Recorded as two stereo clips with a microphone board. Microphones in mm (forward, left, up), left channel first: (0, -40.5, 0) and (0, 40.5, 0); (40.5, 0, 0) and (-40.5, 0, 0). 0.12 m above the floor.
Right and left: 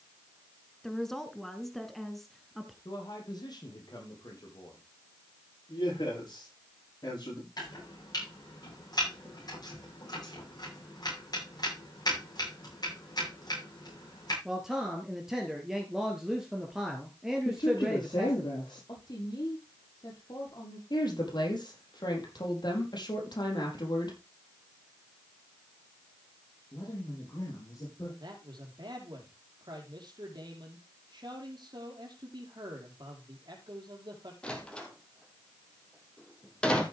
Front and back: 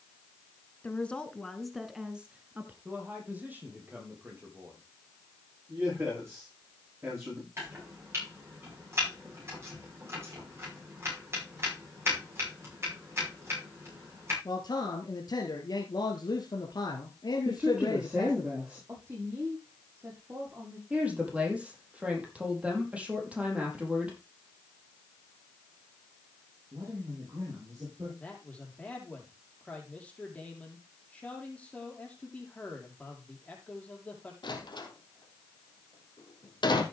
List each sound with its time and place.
0.8 s a woman speaking: 15° right, 1.4 m; by 2.8 s straight behind, 1.4 m
2.9 s a man speaking: 115° right, 4.5 m
5.7 s a man speaking: 120° right, 10 m
7.6 s chopping: 125° right, 9.5 m
14.4 s a man speaking: 5° left, 2.0 m
17.4 s a woman speaking: 100° right, 7 m
18.9 s a woman speaking: 120° right, 6.5 m
20.9 s a woman speaking: 105° right, 4.5 m
26.7 s a man speaking: 135° right, 5 m
28.2 s a man speaking: 75° left, 4 m
34.4 s a door slam: 15° right, 2.5 m